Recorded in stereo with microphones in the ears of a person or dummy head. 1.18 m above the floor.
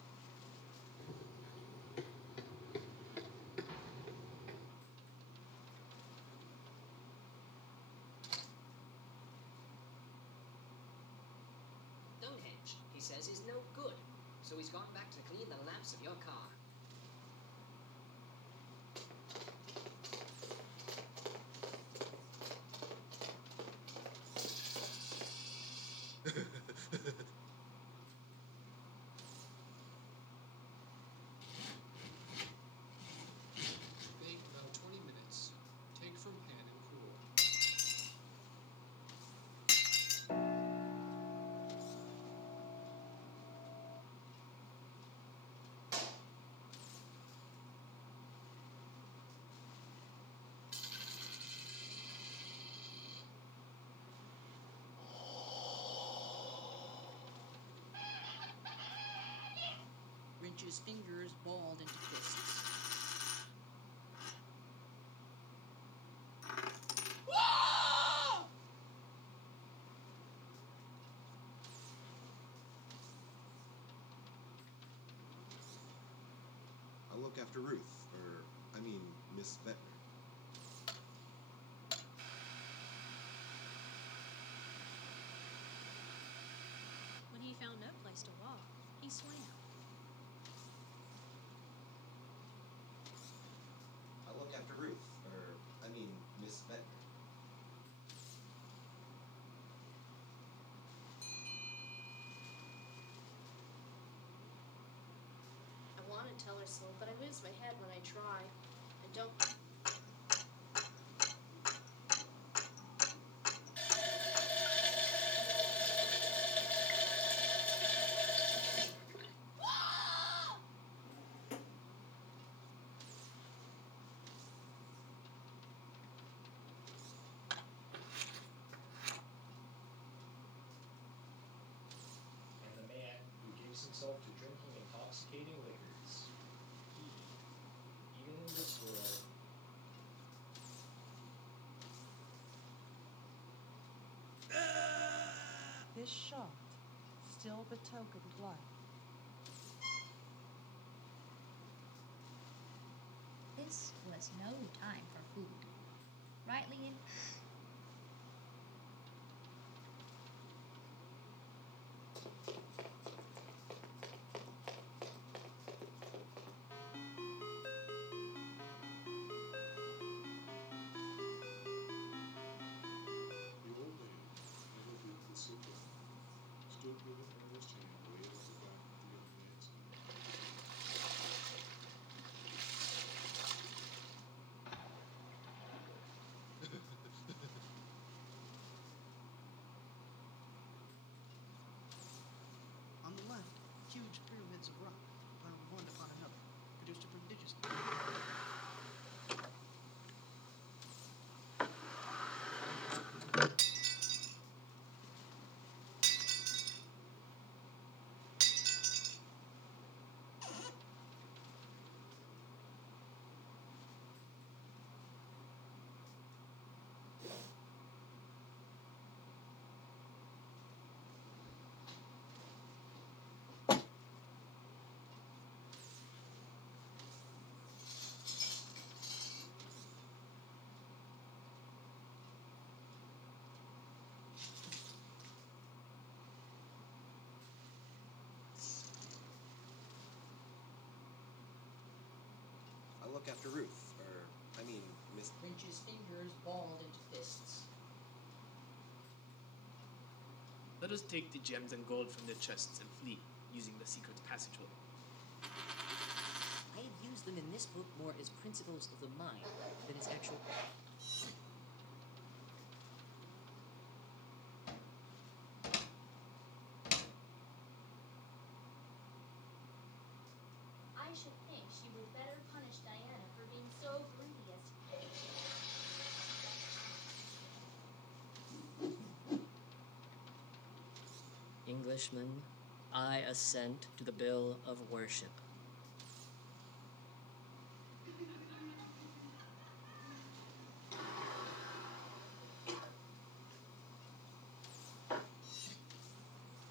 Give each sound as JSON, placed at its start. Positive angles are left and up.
{"t": 1.0, "sound": "running footsteps", "side_deg": 50, "distance_m": 2.0}
{"t": 3.7, "sound": "an explosion", "side_deg": 10, "distance_m": 8.5}
{"t": 8.2, "sound": "a door slam", "side_deg": -25, "distance_m": 4.5}
{"t": 12.2, "sound": "a man speaking", "side_deg": 80, "distance_m": 3.0}
{"t": 18.9, "sound": "running footsteps", "side_deg": 0, "distance_m": 7.0}
{"t": 24.4, "sound": "a dropped coin", "side_deg": 0, "distance_m": 8.5}
{"t": 26.2, "sound": "laughter", "side_deg": -60, "distance_m": 1.0}
{"t": 31.4, "sound": "a zipper", "side_deg": 60, "distance_m": 4.0}
{"t": 34.2, "sound": "a man speaking", "side_deg": -70, "distance_m": 2.5}
{"t": 37.4, "sound": "breaking glass", "side_deg": 50, "distance_m": 2.5}
{"t": 40.3, "sound": "a piano", "side_deg": 35, "distance_m": 1.4}
{"t": 45.9, "sound": "a clap", "side_deg": -20, "distance_m": 6.0}
{"t": 50.7, "sound": "a dropped coin", "side_deg": -5, "distance_m": 1.3}
{"t": 55.0, "sound": "breathing", "side_deg": 30, "distance_m": 1.9}
{"t": 57.9, "sound": "a scream", "side_deg": -15, "distance_m": 4.0}
{"t": 60.4, "sound": "a woman speaking", "side_deg": -60, "distance_m": 0.8}
{"t": 61.9, "sound": "a dropped coin", "side_deg": 65, "distance_m": 2.5}
{"t": 67.3, "sound": "a scream", "side_deg": 5, "distance_m": 4.0}
{"t": 77.1, "sound": "a man speaking", "side_deg": 75, "distance_m": 0.8}
{"t": 80.9, "sound": "a clunk", "side_deg": 25, "distance_m": 2.5}
{"t": 82.2, "sound": "boiling", "side_deg": -45, "distance_m": 1.3}
{"t": 87.3, "sound": "a woman speaking", "side_deg": 55, "distance_m": 0.8}
{"t": 94.3, "sound": "a man speaking", "side_deg": 25, "distance_m": 6.5}
{"t": 101.2, "sound": "a bell", "side_deg": 10, "distance_m": 5.0}
{"t": 106.0, "sound": "a woman speaking", "side_deg": 50, "distance_m": 3.5}
{"t": 109.4, "sound": "ticking", "side_deg": 80, "distance_m": 2.5}
{"t": 113.8, "sound": "a running tap", "side_deg": 10, "distance_m": 1.7}
{"t": 119.6, "sound": "a scream", "side_deg": 35, "distance_m": 6.0}
{"t": 121.0, "sound": "a drawer", "side_deg": 35, "distance_m": 0.5}
{"t": 127.5, "sound": "scissors", "side_deg": -55, "distance_m": 4.0}
{"t": 132.6, "sound": "a man speaking", "side_deg": 0, "distance_m": 5.5}
{"t": 138.5, "sound": "cutlery clinking", "side_deg": 30, "distance_m": 10.0}
{"t": 144.5, "sound": "a shout", "side_deg": -55, "distance_m": 2.0}
{"t": 145.9, "sound": "a woman speaking", "side_deg": -5, "distance_m": 0.8}
{"t": 149.8, "sound": "a violin", "side_deg": 65, "distance_m": 3.0}
{"t": 153.6, "sound": "a woman speaking", "side_deg": -55, "distance_m": 1.0}
{"t": 157.1, "sound": "a cough", "side_deg": 35, "distance_m": 9.0}
{"t": 162.2, "sound": "running footsteps", "side_deg": 25, "distance_m": 3.5}
{"t": 166.7, "sound": "a ringtone", "side_deg": 10, "distance_m": 0.8}
{"t": 173.6, "sound": "a man speaking", "side_deg": 55, "distance_m": 3.0}
{"t": 179.9, "sound": "a splash", "side_deg": -50, "distance_m": 1.4}
{"t": 184.7, "sound": "a splash", "side_deg": 65, "distance_m": 3.0}
{"t": 186.6, "sound": "laughter", "side_deg": 30, "distance_m": 0.7}
{"t": 193.0, "sound": "a man speaking", "side_deg": 70, "distance_m": 1.2}
{"t": 197.6, "sound": "a sliding door", "side_deg": 0, "distance_m": 0.5}
{"t": 203.6, "sound": "breaking glass", "side_deg": -65, "distance_m": 1.6}
{"t": 210.4, "sound": "a cupboard door", "side_deg": 65, "distance_m": 1.8}
{"t": 217.2, "sound": "a whoosh", "side_deg": -15, "distance_m": 0.9}
{"t": 221.3, "sound": "footsteps", "side_deg": 20, "distance_m": 8.5}
{"t": 223.7, "sound": "a door slam", "side_deg": 25, "distance_m": 0.6}
{"t": 227.7, "sound": "dishes clattering", "side_deg": 20, "distance_m": 6.0}
{"t": 234.3, "sound": "crumpling", "side_deg": -10, "distance_m": 6.0}
{"t": 238.6, "sound": "a squeak", "side_deg": 70, "distance_m": 3.0}
{"t": 243.0, "sound": "a man speaking", "side_deg": 45, "distance_m": 0.9}
{"t": 245.4, "sound": "a woman speaking", "side_deg": 20, "distance_m": 5.0}
{"t": 250.8, "sound": "a man speaking", "side_deg": 45, "distance_m": 0.9}
{"t": 255.4, "sound": "a dropped coin", "side_deg": 0, "distance_m": 0.9}
{"t": 256.7, "sound": "a man speaking", "side_deg": 35, "distance_m": 0.9}
{"t": 259.4, "sound": "a zipper", "side_deg": -15, "distance_m": 7.0}
{"t": 261.0, "sound": "a thud", "side_deg": -15, "distance_m": 0.8}
{"t": 264.7, "sound": "a cupboard door", "side_deg": 50, "distance_m": 2.5}
{"t": 270.9, "sound": "a woman speaking", "side_deg": 20, "distance_m": 6.5}
{"t": 274.8, "sound": "a toilet flushing", "side_deg": 50, "distance_m": 4.5}
{"t": 278.5, "sound": "a whoosh", "side_deg": 20, "distance_m": 0.8}
{"t": 281.7, "sound": "a man speaking", "side_deg": 55, "distance_m": 0.6}
{"t": 288.0, "sound": "laughter", "side_deg": -80, "distance_m": 3.5}
{"t": 290.9, "sound": "a sliding door", "side_deg": 15, "distance_m": 7.0}
{"t": 295.4, "sound": "a thud", "side_deg": 60, "distance_m": 4.0}